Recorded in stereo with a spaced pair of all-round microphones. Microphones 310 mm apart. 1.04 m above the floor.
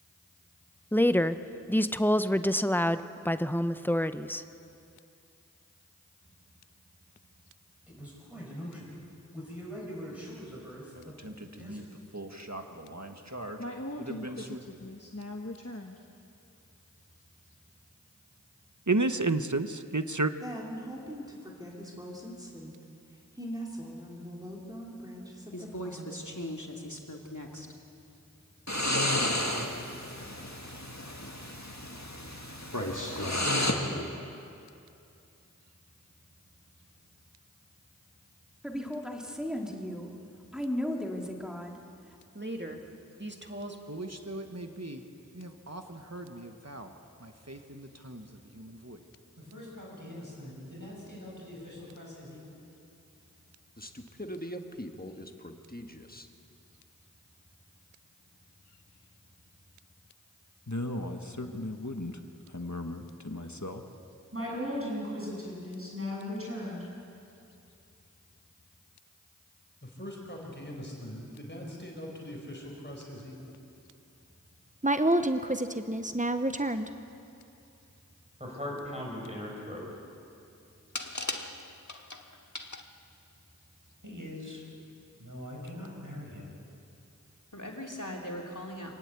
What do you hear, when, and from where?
0.9 s a woman speaking: 5° left (ahead or behind), 0.6 m
7.9 s a man speaking: 5° right (ahead or behind), 5 m
10.9 s a man speaking: 60° right (ahead or behind), 1.7 m
13.6 s a woman speaking: 50° left (ahead or behind), 1.2 m
18.9 s a man speaking: 70° right (ahead or behind), 0.8 m
20.4 s a woman speaking: 10° right (ahead or behind), 3 m
25.5 s a woman speaking: 65° left (ahead or behind), 2.5 m
28.7 s snoring: 60° left (ahead or behind), 1.9 m
32.7 s a man speaking: 75° left (ahead or behind), 2 m
38.6 s a woman speaking: centre (ahead or behind), 2 m
42.4 s a woman speaking: 35° right (ahead or behind), 1.9 m
43.9 s a man speaking: 55° right (ahead or behind), 1.2 m
49.4 s a man speaking: 80° right, 7.5 m
53.8 s a man speaking: 30° left (ahead or behind), 1.4 m
60.7 s a man speaking: 65° left (ahead or behind), 1.3 m
64.3 s a woman speaking: 45° right (ahead or behind), 7.5 m
69.8 s a man speaking: 35° left (ahead or behind), 4 m
74.8 s a woman speaking: 25° right (ahead or behind), 0.7 m
78.4 s a man speaking: 20° right (ahead or behind), 5.5 m
81.0 s crushing: 65° left (ahead or behind), 1.2 m
84.0 s a man speaking: 80° right, 5 m
87.5 s a woman speaking: 75° left (ahead or behind), 3.5 m